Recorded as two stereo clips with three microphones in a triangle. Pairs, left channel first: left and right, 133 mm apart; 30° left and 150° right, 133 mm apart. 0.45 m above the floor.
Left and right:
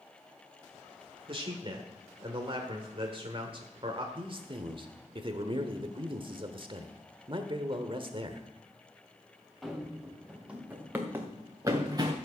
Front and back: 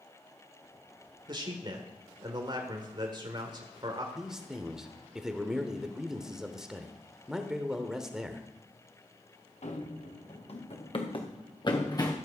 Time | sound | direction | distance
1.3 | a man speaking | 110° right | 1.5 m
4.2 | a man speaking | 65° right | 1.1 m
9.6 | running footsteps | straight ahead | 2.5 m